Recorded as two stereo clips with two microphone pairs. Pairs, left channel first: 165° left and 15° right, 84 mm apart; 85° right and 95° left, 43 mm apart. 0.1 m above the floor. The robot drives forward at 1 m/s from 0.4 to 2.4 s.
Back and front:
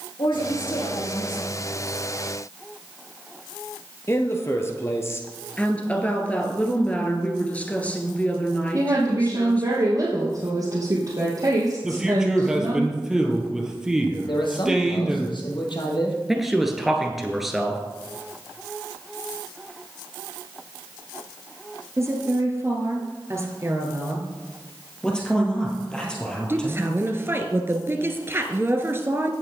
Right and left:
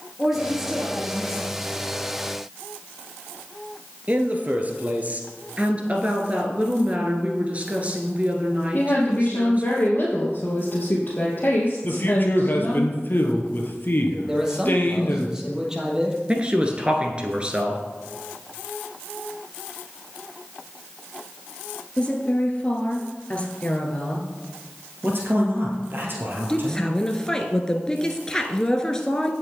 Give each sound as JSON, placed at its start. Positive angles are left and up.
{"t": 0.2, "sound": "a woman speaking", "azimuth_deg": 180, "distance_m": 4.5}
{"t": 4.1, "sound": "a man speaking", "azimuth_deg": 125, "distance_m": 1.4}
{"t": 5.6, "sound": "a woman speaking", "azimuth_deg": 105, "distance_m": 1.7}
{"t": 8.7, "sound": "a woman speaking", "azimuth_deg": -45, "distance_m": 2.5}
{"t": 11.8, "sound": "a man speaking", "azimuth_deg": -100, "distance_m": 2.0}
{"t": 14.3, "sound": "a man speaking", "azimuth_deg": 170, "distance_m": 2.5}
{"t": 16.3, "sound": "a man speaking", "azimuth_deg": 65, "distance_m": 1.3}
{"t": 22.0, "sound": "a woman speaking", "azimuth_deg": -50, "distance_m": 2.0}
{"t": 25.0, "sound": "a man speaking", "azimuth_deg": 85, "distance_m": 2.0}
{"t": 26.5, "sound": "a woman speaking", "azimuth_deg": -30, "distance_m": 1.3}